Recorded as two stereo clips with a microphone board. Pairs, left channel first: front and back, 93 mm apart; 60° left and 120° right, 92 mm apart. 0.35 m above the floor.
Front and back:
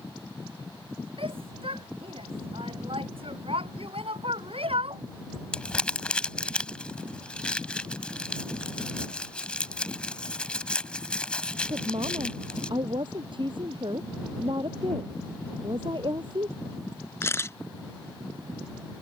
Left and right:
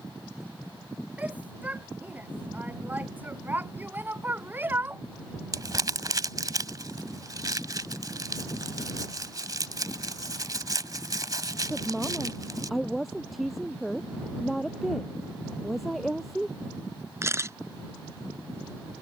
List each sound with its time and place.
1.2 s a shout: 165° left; by 5.0 s 175° left
5.5 s crumpling: 75° right
11.7 s a woman speaking: 150° left
17.2 s a camera shutter: 60° right